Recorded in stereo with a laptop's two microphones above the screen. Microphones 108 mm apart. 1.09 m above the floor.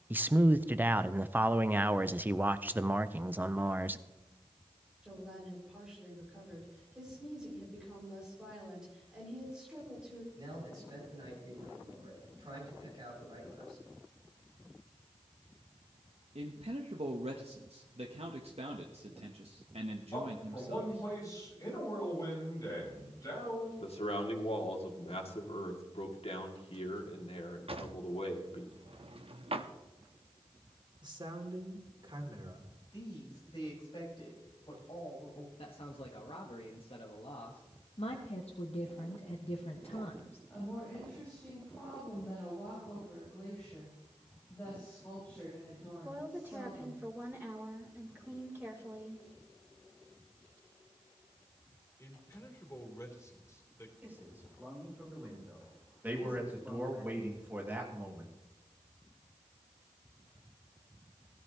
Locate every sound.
0.1 s a man speaking: 15° right (ahead or behind), 0.5 m
5.0 s a woman speaking: 5° right (ahead or behind), 5 m
10.3 s a man speaking: 40° right (ahead or behind), 6.5 m
16.4 s a man speaking: 65° right (ahead or behind), 0.9 m
20.1 s a man speaking: 35° left (ahead or behind), 4.5 m
23.8 s a man speaking: 65° left (ahead or behind), 2 m
27.7 s a drawer: 60° right (ahead or behind), 0.9 m
31.0 s a man speaking: 45° right (ahead or behind), 2.5 m
32.9 s a woman speaking: 45° left (ahead or behind), 4.5 m
35.6 s a man speaking: 55° left (ahead or behind), 1.2 m
38.0 s a woman speaking: 65° left (ahead or behind), 1.3 m
40.5 s a woman speaking: 15° left (ahead or behind), 5 m
46.0 s a woman speaking: 15° right (ahead or behind), 3 m
52.0 s a man speaking: 25° left (ahead or behind), 3 m
54.0 s a man speaking: 15° right (ahead or behind), 6.5 m
56.0 s a man speaking: 20° right (ahead or behind), 2 m